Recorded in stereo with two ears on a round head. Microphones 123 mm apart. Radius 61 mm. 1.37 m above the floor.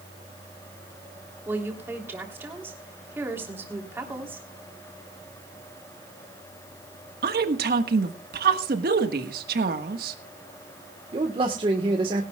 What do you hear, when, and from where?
1.4 s a woman speaking: 15° right (ahead or behind), 3 m
7.2 s a woman speaking: 75° right (ahead or behind), 1.5 m
11.1 s a man speaking: 35° right (ahead or behind), 1.4 m